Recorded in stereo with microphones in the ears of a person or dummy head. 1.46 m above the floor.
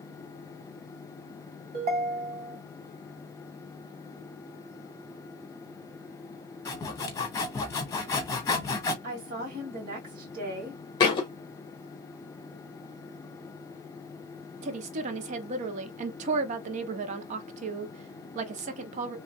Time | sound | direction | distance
1.7 | a ringtone | 45° right (ahead or behind) | 2 m
6.7 | sawing | 20° left (ahead or behind) | 0.7 m
9.0 | a woman speaking | 50° right (ahead or behind) | 2 m
11.0 | a thud | 25° left (ahead or behind) | 0.8 m
14.6 | a woman speaking | 40° right (ahead or behind) | 0.6 m